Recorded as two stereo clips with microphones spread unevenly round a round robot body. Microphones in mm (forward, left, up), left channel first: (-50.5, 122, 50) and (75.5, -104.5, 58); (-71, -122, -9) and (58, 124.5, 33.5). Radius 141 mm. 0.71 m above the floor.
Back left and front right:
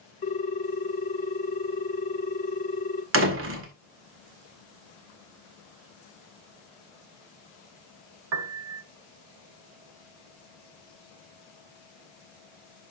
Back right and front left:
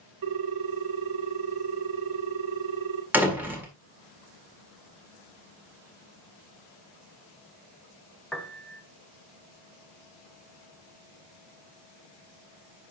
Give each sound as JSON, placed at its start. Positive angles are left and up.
{"t": 0.2, "sound": "a ringtone", "azimuth_deg": 60, "distance_m": 0.8}
{"t": 3.1, "sound": "a door slam", "azimuth_deg": -25, "distance_m": 1.6}
{"t": 8.3, "sound": "a piano", "azimuth_deg": -30, "distance_m": 0.7}